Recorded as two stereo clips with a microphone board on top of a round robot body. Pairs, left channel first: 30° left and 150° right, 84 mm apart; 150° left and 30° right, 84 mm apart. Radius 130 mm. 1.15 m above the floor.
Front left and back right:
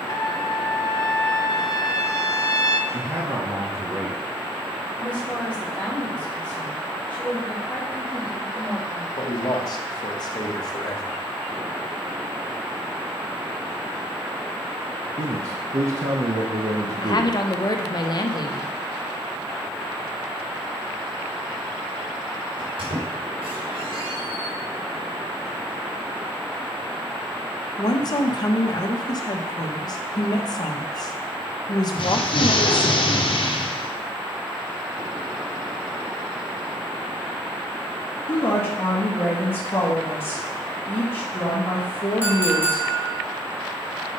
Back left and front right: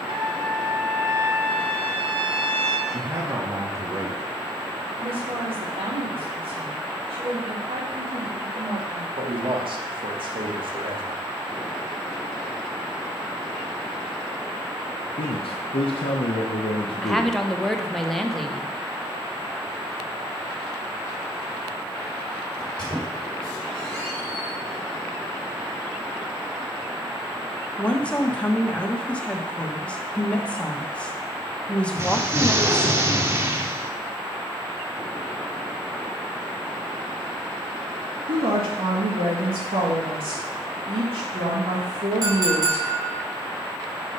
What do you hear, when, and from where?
0.1 s a trumpet: 15° right, 1.2 m
2.9 s a man speaking: 85° right, 0.9 m
5.0 s a woman speaking: 45° right, 3 m
9.2 s a man speaking: 10° right, 1.5 m
15.2 s a man speaking: 160° left, 0.8 m
17.0 s a woman speaking: 65° left, 1.0 m
22.6 s a squeak: 130° right, 4 m
27.8 s a woman speaking: 70° left, 1.0 m
31.9 s an explosion: 30° left, 1.2 m
38.3 s a woman speaking: 35° right, 1.8 m
42.2 s a clink: 80° right, 1.6 m